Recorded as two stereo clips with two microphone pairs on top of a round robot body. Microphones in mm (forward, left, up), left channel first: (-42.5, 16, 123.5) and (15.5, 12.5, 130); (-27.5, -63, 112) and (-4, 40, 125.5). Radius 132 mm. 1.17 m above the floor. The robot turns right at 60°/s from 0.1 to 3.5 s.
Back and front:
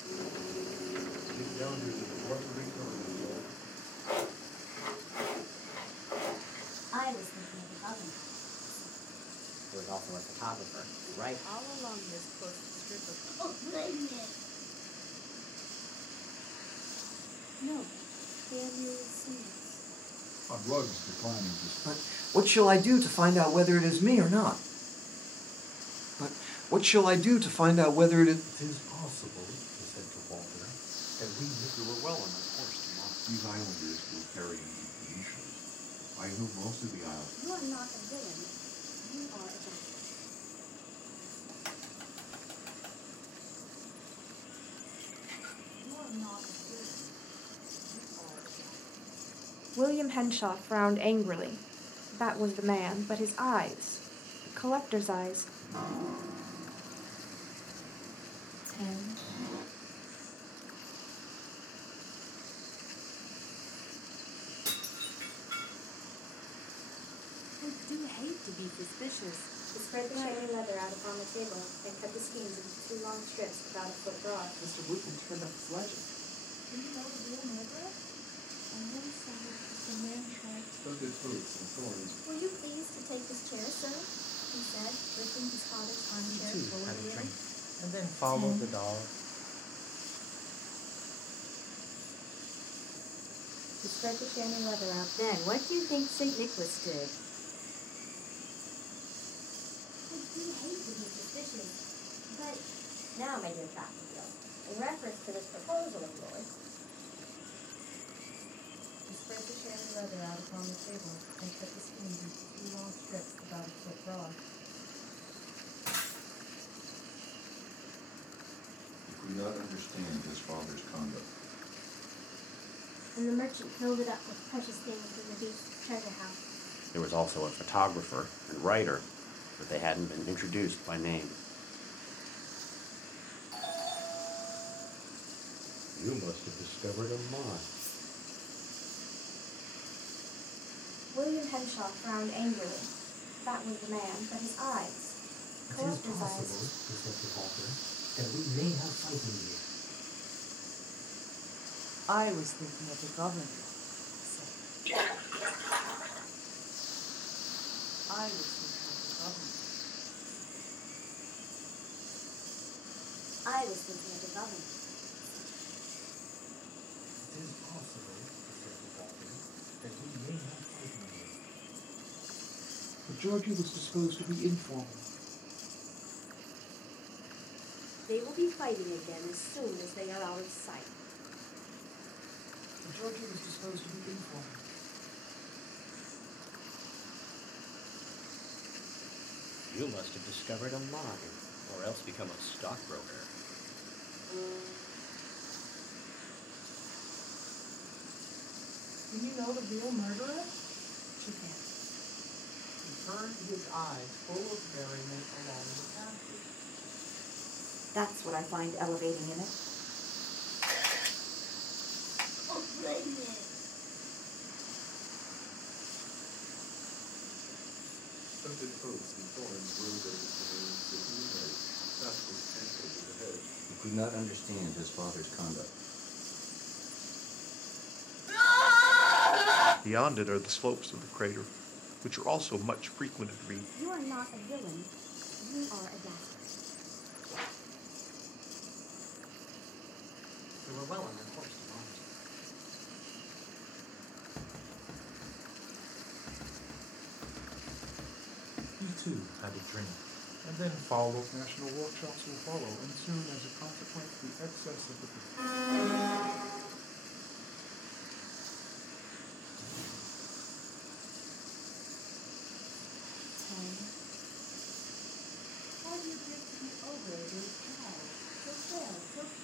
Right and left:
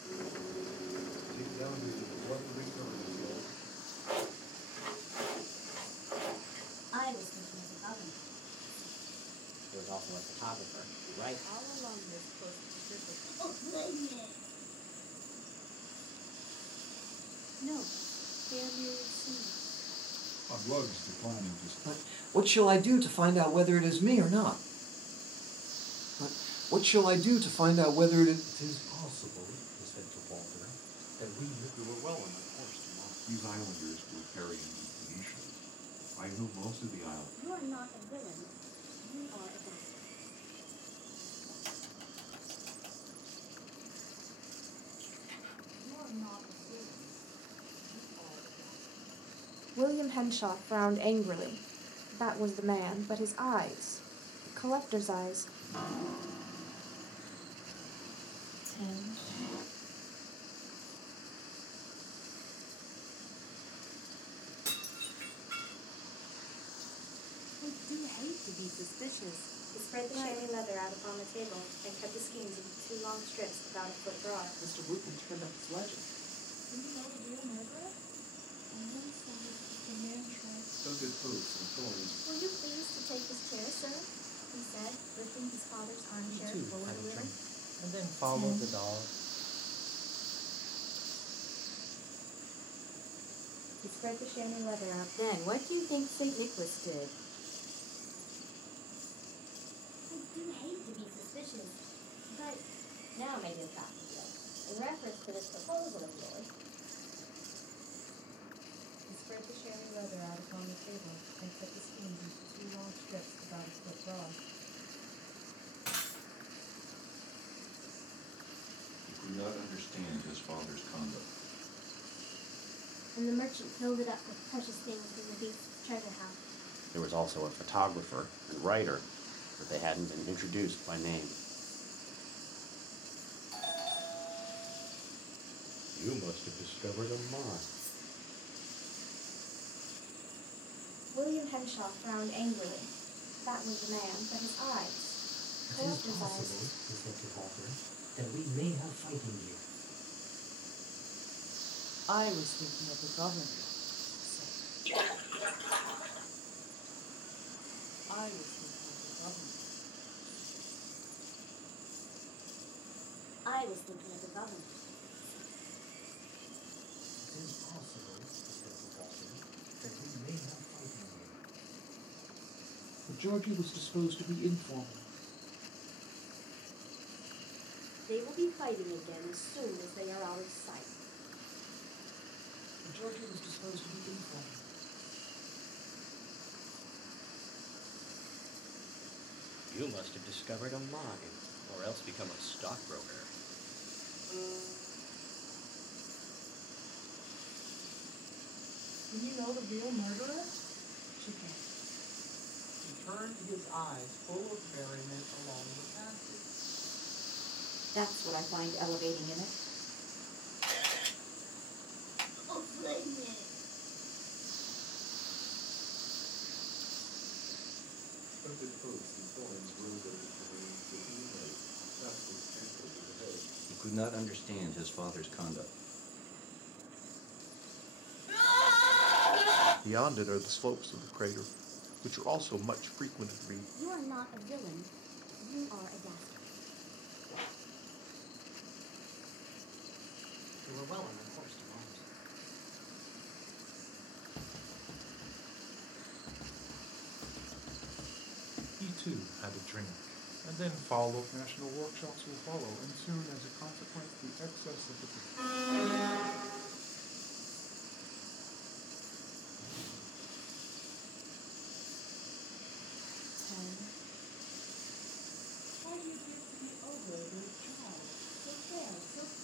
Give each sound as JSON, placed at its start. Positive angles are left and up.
{"t": 1.3, "sound": "a man speaking", "azimuth_deg": -145, "distance_m": 1.8}
{"t": 3.6, "sound": "a drawer", "azimuth_deg": 135, "distance_m": 1.2}
{"t": 6.9, "sound": "a woman speaking", "azimuth_deg": 45, "distance_m": 2.0}
{"t": 9.7, "sound": "a man speaking", "azimuth_deg": 55, "distance_m": 0.9}
{"t": 11.4, "sound": "a woman speaking", "azimuth_deg": 90, "distance_m": 0.8}
{"t": 13.3, "sound": "a woman speaking", "azimuth_deg": -85, "distance_m": 1.0}
{"t": 17.6, "sound": "a woman speaking", "azimuth_deg": 180, "distance_m": 0.6}
{"t": 20.5, "sound": "a man speaking", "azimuth_deg": -115, "distance_m": 1.4}
{"t": 21.9, "sound": "a man speaking", "azimuth_deg": 45, "distance_m": 1.0}
{"t": 26.2, "sound": "a man speaking", "azimuth_deg": 75, "distance_m": 0.8}
{"t": 28.5, "sound": "a man speaking", "azimuth_deg": 125, "distance_m": 1.2}
{"t": 31.8, "sound": "a man speaking", "azimuth_deg": 90, "distance_m": 0.6}
{"t": 33.3, "sound": "a man speaking", "azimuth_deg": -25, "distance_m": 2.0}
{"t": 37.4, "sound": "a woman speaking", "azimuth_deg": 140, "distance_m": 1.0}
{"t": 41.5, "sound": "a crack", "azimuth_deg": 70, "distance_m": 1.6}
{"t": 45.8, "sound": "a woman speaking", "azimuth_deg": 30, "distance_m": 1.6}
{"t": 49.8, "sound": "a woman speaking", "azimuth_deg": 60, "distance_m": 0.6}
{"t": 55.6, "sound": "dripping", "azimuth_deg": -25, "distance_m": 0.5}
{"t": 58.6, "sound": "a woman speaking", "azimuth_deg": -120, "distance_m": 1.3}
{"t": 64.7, "sound": "dishes clattering", "azimuth_deg": 15, "distance_m": 0.8}
{"t": 67.6, "sound": "a woman speaking", "azimuth_deg": -160, "distance_m": 0.6}
{"t": 69.7, "sound": "a woman speaking", "azimuth_deg": -15, "distance_m": 1.8}
{"t": 74.6, "sound": "a woman speaking", "azimuth_deg": 20, "distance_m": 1.7}
{"t": 76.7, "sound": "a woman speaking", "azimuth_deg": 10, "distance_m": 1.5}
{"t": 78.7, "sound": "a woman speaking", "azimuth_deg": 80, "distance_m": 1.0}
{"t": 80.7, "sound": "a man speaking", "azimuth_deg": -15, "distance_m": 1.4}
{"t": 82.3, "sound": "a woman speaking", "azimuth_deg": -165, "distance_m": 0.7}
{"t": 86.3, "sound": "a man speaking", "azimuth_deg": 130, "distance_m": 0.5}
{"t": 88.2, "sound": "a woman speaking", "azimuth_deg": 10, "distance_m": 1.7}
{"t": 93.8, "sound": "a woman speaking", "azimuth_deg": 45, "distance_m": 0.8}
{"t": 95.2, "sound": "a woman speaking", "azimuth_deg": -155, "distance_m": 0.6}
{"t": 100.1, "sound": "a woman speaking", "azimuth_deg": -15, "distance_m": 1.5}
{"t": 103.2, "sound": "a woman speaking", "azimuth_deg": 50, "distance_m": 1.4}
{"t": 109.1, "sound": "a woman speaking", "azimuth_deg": 125, "distance_m": 1.4}
{"t": 115.8, "sound": "breaking glass", "azimuth_deg": -5, "distance_m": 1.9}
{"t": 119.1, "sound": "a man speaking", "azimuth_deg": -25, "distance_m": 1.6}
{"t": 123.2, "sound": "a woman speaking", "azimuth_deg": -40, "distance_m": 1.7}
{"t": 126.9, "sound": "a man speaking", "azimuth_deg": 135, "distance_m": 0.5}
{"t": 133.5, "sound": "a doorbell", "azimuth_deg": -15, "distance_m": 1.9}
{"t": 136.0, "sound": "a man speaking", "azimuth_deg": 0, "distance_m": 0.5}
{"t": 137.8, "sound": "cutlery clinking", "azimuth_deg": 180, "distance_m": 0.5}
{"t": 141.1, "sound": "a woman speaking", "azimuth_deg": 45, "distance_m": 1.6}
{"t": 145.7, "sound": "a man speaking", "azimuth_deg": 50, "distance_m": 2.0}
{"t": 152.1, "sound": "a woman speaking", "azimuth_deg": 30, "distance_m": 0.6}
{"t": 154.8, "sound": "a splash", "azimuth_deg": -55, "distance_m": 1.0}
{"t": 158.1, "sound": "a woman speaking", "azimuth_deg": -75, "distance_m": 0.7}
{"t": 163.4, "sound": "a woman speaking", "azimuth_deg": -55, "distance_m": 1.2}
{"t": 167.2, "sound": "a man speaking", "azimuth_deg": -35, "distance_m": 1.7}
{"t": 173.1, "sound": "a woman speaking", "azimuth_deg": -50, "distance_m": 0.6}
{"t": 178.1, "sound": "a woman speaking", "azimuth_deg": 130, "distance_m": 0.9}
{"t": 182.8, "sound": "a woman speaking", "azimuth_deg": 50, "distance_m": 1.9}
{"t": 189.7, "sound": "a man speaking", "azimuth_deg": 170, "distance_m": 0.6}
{"t": 194.3, "sound": "a piano", "azimuth_deg": 10, "distance_m": 1.5}
{"t": 199.1, "sound": "a woman speaking", "azimuth_deg": 30, "distance_m": 1.1}
{"t": 202.8, "sound": "a woman speaking", "azimuth_deg": -30, "distance_m": 1.7}
{"t": 207.9, "sound": "a woman speaking", "azimuth_deg": 50, "distance_m": 0.9}
{"t": 210.6, "sound": "a camera shutter", "azimuth_deg": 40, "distance_m": 2.0}
{"t": 212.3, "sound": "a woman speaking", "azimuth_deg": 30, "distance_m": 1.6}
{"t": 218.3, "sound": "a man speaking", "azimuth_deg": 85, "distance_m": 1.3}
{"t": 223.7, "sound": "a man speaking", "azimuth_deg": -20, "distance_m": 0.7}
{"t": 228.3, "sound": "crying", "azimuth_deg": -105, "distance_m": 0.8}
{"t": 229.8, "sound": "a man speaking", "azimuth_deg": 80, "distance_m": 0.5}
{"t": 233.8, "sound": "a woman speaking", "azimuth_deg": 25, "distance_m": 0.5}
{"t": 237.3, "sound": "a whoosh", "azimuth_deg": -90, "distance_m": 0.5}
{"t": 240.7, "sound": "a man speaking", "azimuth_deg": 65, "distance_m": 1.5}
{"t": 244.4, "sound": "tapping", "azimuth_deg": -105, "distance_m": 0.9}
{"t": 248.8, "sound": "a man speaking", "azimuth_deg": -5, "distance_m": 0.8}
{"t": 251.3, "sound": "a man speaking", "azimuth_deg": -50, "distance_m": 0.7}
{"t": 255.4, "sound": "an alarm", "azimuth_deg": -10, "distance_m": 1.0}
{"t": 259.5, "sound": "a whoosh", "azimuth_deg": -5, "distance_m": 0.8}
{"t": 263.4, "sound": "a woman speaking", "azimuth_deg": -40, "distance_m": 0.9}
{"t": 265.8, "sound": "a woman speaking", "azimuth_deg": -65, "distance_m": 0.9}